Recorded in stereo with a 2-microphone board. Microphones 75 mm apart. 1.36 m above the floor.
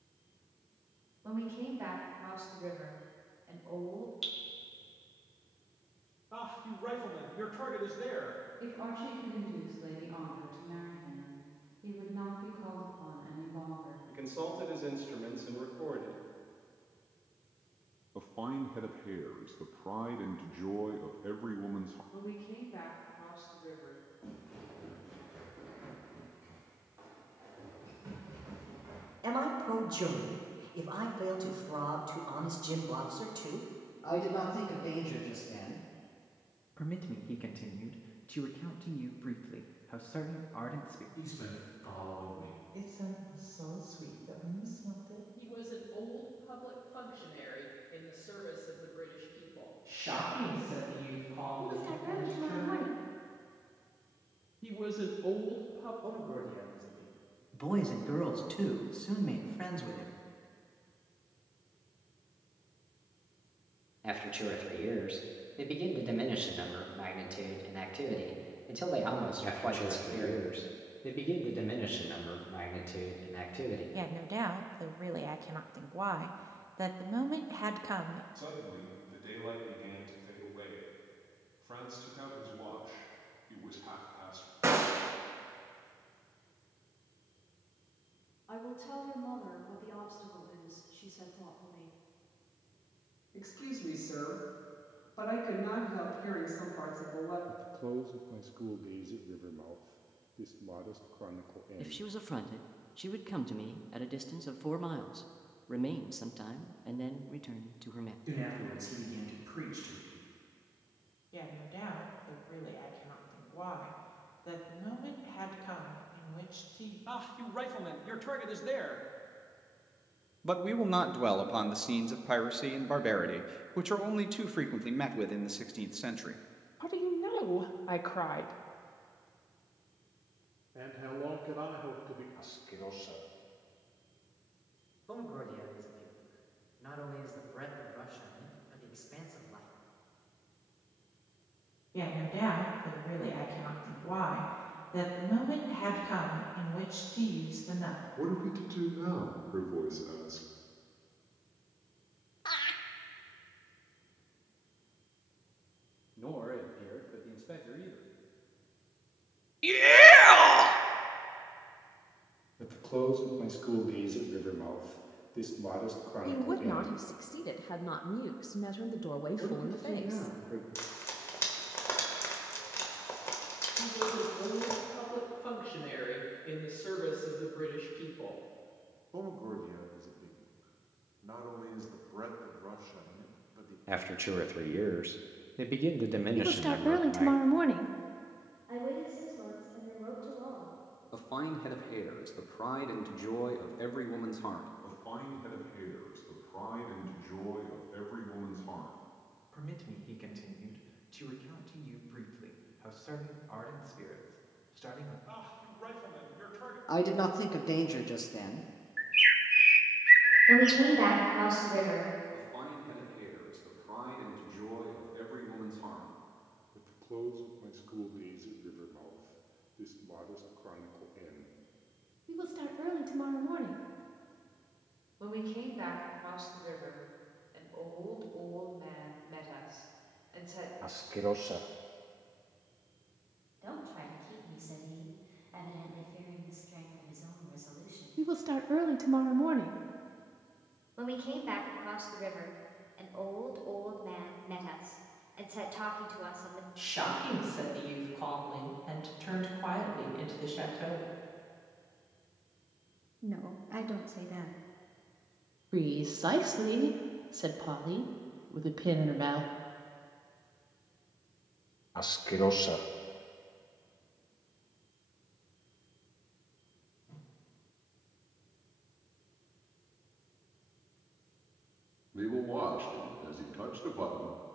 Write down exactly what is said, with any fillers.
When we came back across the river, an old... Ah, you rifleman, your target is there! If Archie could induce Lady Audra to marry him, he would not be called upon any longer. He consulted his instruments and recorded. A fine head of hair is the pride and joy of every woman's heart. When we came back across the river... Am I pro-jury if I fail to throb to honest Jim Gloucester, too? I did not think of danger just then. Permit me, he continued, to recount to you briefly how certain ardent spirits... He spent all of me. It sounded so sweet that when you smoked it... He was an old public functionary in the service of the British people. Shocking, said the youth calmly. What was that road tomorrow morning? He was an old pub... Omagordia was the leader. Boys and girls, too, soon made friends with him. After two or three years, they begin to diminish in number, magnitude, and activity until they almost After quite two disappear. Or three years, they begin to diminish in number, magnitude, and activity. He had no doubt, though really I cannot think why, that the moment had come. Suddenly, the daylight began to fade away. Franz took out his watch. It was half past four. I will tell your mother what the obstacle is, she said thoughtfully. Excuse me, sir, but I could not help hearing some parts of the letter. At the close of my school days at Rivermouth, this modest chronicle ends. If she was affronted, she would come to me at a distance of four miles, remain some time, and then return to her man. Soon afterwards, he began to preach to the people. He had no doubt, though really I cannot think why, that the moment had come in which to... Ah, you rifleman, your target is there! But we will not dwell upon the scenes of piracy and barbarity, which are only too frequently met with in the sixteenth century. How do you know? I cried. And how long can I hope to be asquerosa? Omagordia is beauty. Not only is the breadth of Russia in it, but the expanse of life. Yeah, no doubt, though really I cannot think why, that the moment had come in which to use the knife. What are we to do now? Her voice asked. Nor, it appeared, could the inspector either. Yeah! At the close of my school days at Rivermouth, this modest chronicle He would ends. Not have succeeded had not Mewks met her in the doorway what full in the face. Now? He was an old public functionary in the service of the British people. Omagordia is a big book. Not only is the breadth of Russia in it, but the... After two or three years, they begin to diminish in number. People start early tomorrow morning. I waited six months and your rope too long. A fine head of hair is the pride and joy of every woman's heart. A fine head of hair is the pride and joy of every woman's heart. Permit me, he continued, to recount to you briefly how certain ardent spirits, starting with... Ah, you rifleman, your target... I did not think of danger just then. When we came back across the river... A fine head of hair is the pride and joy of every woman's heart. At the close of my school days at Rivermouth, this modest chronicle ends. We will start early tomorrow morning. When we came back across the river, an old, old man met us and said, Asquerosa. Don't try to keep me, said he, evidently fearing the strength of his own resolution. We will start early tomorrow morning. When we came back across the river, an old, old man met us and sat talking to us on the... Shocking, said the youth calmly, and turned quietly into the chateau. No, I don't say that. Precisely, said Polly, with a pin in her mouth. Asquerosa. Mabel watched him as he touched a button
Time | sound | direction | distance
1.2 | a woman speaking | 35° right (ahead or behind) | 3 m
4.2 | dripping | centre (ahead or behind) | 2 m
6.3 | a man speaking | 5° left (ahead or behind) | 1.7 m
8.6 | a woman speaking | 70° right (ahead or behind) | 2.5 m
14.1 | a man speaking | 30° right (ahead or behind) | 2.5 m
18.1 | a man speaking | 20° right (ahead or behind) | 0.5 m
22.1 | a woman speaking | 80° left | 1.5 m
24.2 | footsteps | 15° left (ahead or behind) | 4 m
29.2 | a man speaking | 80° right | 1.8 m
34.0 | a man speaking | 75° left (ahead or behind) | 2.5 m
36.8 | a man speaking | 20° left (ahead or behind) | 0.7 m
41.1 | a man speaking | 50° left (ahead or behind) | 4.5 m
42.7 | a woman speaking | 85° right | 4 m
45.4 | a woman speaking | 60° left (ahead or behind) | 2.5 m
49.9 | a woman speaking | 50° right (ahead or behind) | 4 m
51.6 | a woman speaking | 25° right (ahead or behind) | 2.5 m
54.6 | a woman speaking | 5° right (ahead or behind) | 1.2 m
56.0 | a man speaking | 80° right | 3 m
57.5 | a man speaking | 15° left (ahead or behind) | 1.8 m
64.0 | a man speaking | 15° right (ahead or behind) | 1.7 m
69.4 | a man speaking | 35° left (ahead or behind) | 1.1 m
73.9 | a woman speaking | 45° right (ahead or behind) | 0.6 m
78.3 | a man speaking | 80° right | 3 m
84.6 | a gunshot | 35° right (ahead or behind) | 0.8 m
88.5 | a woman speaking | 30° left (ahead or behind) | 1.9 m
93.3 | a woman speaking | 60° left (ahead or behind) | 4.5 m
97.5 | a man speaking | 60° right (ahead or behind) | 0.5 m
101.8 | a man speaking | 5° left (ahead or behind) | 0.6 m
108.3 | a man speaking | 60° right (ahead or behind) | 2.5 m
111.3 | a woman speaking | 70° left (ahead or behind) | 1.9 m
117.1 | a man speaking | 5° left (ahead or behind) | 1.2 m
120.4 | a man speaking | 10° right (ahead or behind) | 0.6 m
126.8 | a woman speaking | 55° left (ahead or behind) | 0.6 m
130.8 | a man speaking | 60° right (ahead or behind) | 1.0 m
132.3 | a man speaking | 65° left (ahead or behind) | 1.5 m
135.1 | a man speaking | 5° left (ahead or behind) | 4.5 m
141.9 | a woman speaking | 60° left (ahead or behind) | 2.5 m
148.2 | a man speaking | 45° right (ahead or behind) | 1.6 m
152.4 | laughter | 85° left | 0.6 m
156.2 | a man speaking | 15° left (ahead or behind) | 0.9 m
159.6 | a shout | 10° left (ahead or behind) | 0.7 m
162.6 | a man speaking | 10° left (ahead or behind) | 2.5 m
166.2 | a woman speaking | 55° left (ahead or behind) | 0.6 m
169.4 | a man speaking | 5° right (ahead or behind) | 1.9 m
170.8 | frying | 35° left (ahead or behind) | 1.2 m
173.8 | a woman speaking | 25° left (ahead or behind) | 2.5 m
179.1 | a man speaking | 55° right (ahead or behind) | 1.3 m
183.9 | a man speaking | 35° right (ahead or behind) | 0.6 m
186.3 | a woman speaking | centre (ahead or behind) | 0.6 m
188.7 | a woman speaking | 70° right (ahead or behind) | 2.5 m
191.1 | a man speaking | 60° left (ahead or behind) | 0.9 m
194.8 | a man speaking | 35° left (ahead or behind) | 2.5 m
199.5 | a man speaking | centre (ahead or behind) | 1.9 m
205.3 | a man speaking | 5° right (ahead or behind) | 5 m
206.9 | a man speaking | 55° left (ahead or behind) | 0.8 m
209.0 | a bird | 5° right (ahead or behind) | 0.7 m
210.5 | a woman speaking | 70° right (ahead or behind) | 2.5 m
212.3 | a man speaking | 80° right | 3.5 m
216.7 | a man speaking | 40° right (ahead or behind) | 1.2 m
222.3 | a woman speaking | 80° right | 1.0 m
225.2 | a woman speaking | 85° right | 2 m
230.8 | a man speaking | 45° right (ahead or behind) | 0.5 m
233.6 | a woman speaking | 45° right (ahead or behind) | 3.5 m
238.2 | a woman speaking | 50° right (ahead or behind) | 0.6 m
241.0 | a woman speaking | 25° right (ahead or behind) | 1.6 m
246.8 | a woman speaking | 5° right (ahead or behind) | 4 m
253.2 | a woman speaking | 30° right (ahead or behind) | 1.1 m
255.7 | a woman speaking | 60° right (ahead or behind) | 0.8 m
261.9 | a man speaking | 70° left (ahead or behind) | 0.7 m
267.1 | a whoosh | 45° left (ahead or behind) | 1.5 m
272.1 | a man speaking | 30° right (ahead or behind) | 1.9 m